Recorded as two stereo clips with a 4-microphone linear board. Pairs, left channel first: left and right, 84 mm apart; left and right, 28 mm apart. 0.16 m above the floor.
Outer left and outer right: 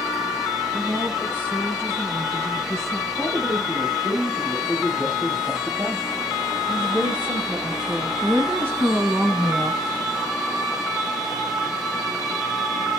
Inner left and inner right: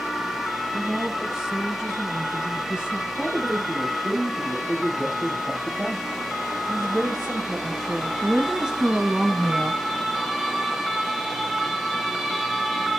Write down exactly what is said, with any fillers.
Nós simplesmente que se cada vez que nós temos uma coisa dessa de praticar, it's very simple actually. We're going to go along here.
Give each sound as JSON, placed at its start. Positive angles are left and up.
{"t": 0.7, "sound": "a woman speaking", "side_deg": -20, "distance_m": 2.0}
{"t": 3.2, "sound": "a man speaking", "side_deg": -25, "distance_m": 4.0}
{"t": 6.7, "sound": "a woman speaking", "side_deg": -20, "distance_m": 6.0}
{"t": 8.2, "sound": "a woman speaking", "side_deg": -25, "distance_m": 1.1}